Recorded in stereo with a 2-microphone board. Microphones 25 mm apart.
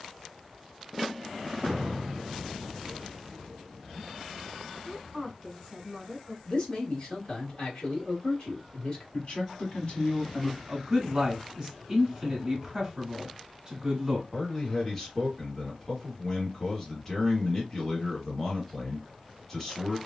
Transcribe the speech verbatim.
Often said mother. This may be sometimes actually a virtue in his. Reject the continual. I mean, a good life is infinitely preferable to good look. Hardly had he spoken than a puff of wind caused the daring manipulator of the monoplane to swerve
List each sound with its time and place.
4.8 s a woman speaking: 20° left (ahead or behind), 1.6 m
6.5 s a man speaking: 35° left (ahead or behind), 1.7 m
9.1 s a man speaking: 45° left (ahead or behind), 1.7 m
10.7 s a man speaking: 10° right (ahead or behind), 1.8 m
14.3 s a man speaking: 10° left (ahead or behind), 1.3 m